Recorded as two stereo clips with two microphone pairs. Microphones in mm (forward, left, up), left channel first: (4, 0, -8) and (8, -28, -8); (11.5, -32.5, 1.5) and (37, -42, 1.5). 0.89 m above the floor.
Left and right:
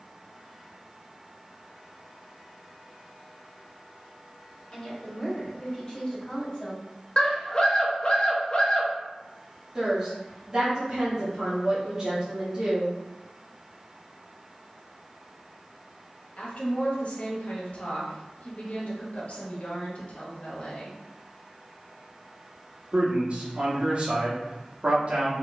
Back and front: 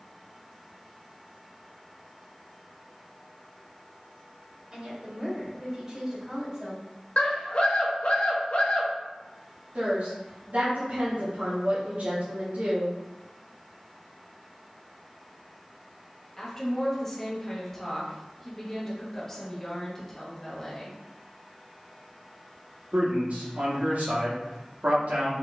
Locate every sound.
4.7 s a woman speaking: 40° left, 2 m
7.2 s a scream: 150° left, 1.3 m
9.8 s a woman speaking: 10° right, 1.4 m
16.4 s a woman speaking: 85° left, 1.5 m
22.9 s a man speaking: 35° right, 1.5 m